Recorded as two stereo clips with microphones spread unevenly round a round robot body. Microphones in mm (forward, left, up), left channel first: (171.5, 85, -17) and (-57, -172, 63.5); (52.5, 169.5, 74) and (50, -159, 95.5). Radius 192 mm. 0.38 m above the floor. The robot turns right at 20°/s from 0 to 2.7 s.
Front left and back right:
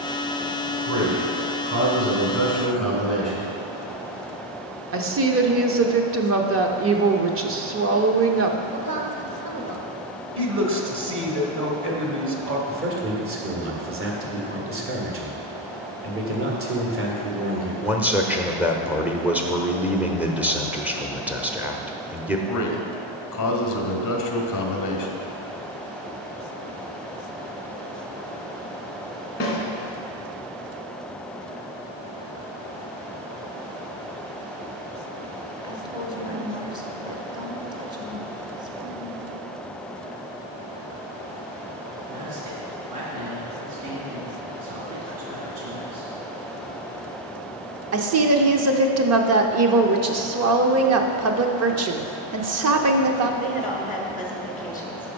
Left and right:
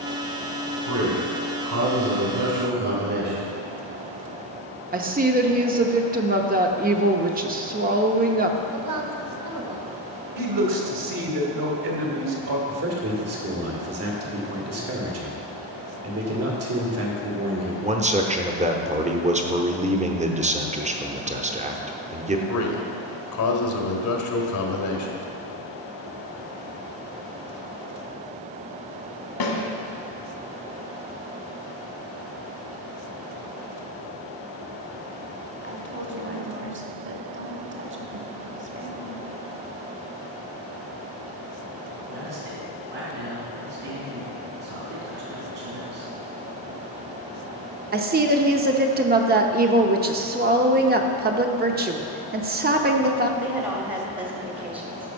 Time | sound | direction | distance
0.9 | a man speaking | 90° right | 2.0 m
4.9 | a woman speaking | 115° right | 0.9 m
8.7 | a woman speaking | 100° right | 1.6 m
10.4 | a man speaking | 75° right | 2.0 m
12.7 | a man speaking | 80° right | 1.9 m
17.8 | a man speaking | 30° right | 1.0 m
22.5 | a man speaking | 80° left | 1.6 m
29.4 | a snare drum | 110° left | 1.7 m
35.6 | a woman speaking | 45° right | 1.6 m
42.1 | a man speaking | 100° right | 3.5 m
47.9 | a woman speaking | 125° right | 0.9 m
53.4 | a woman speaking | 20° right | 1.3 m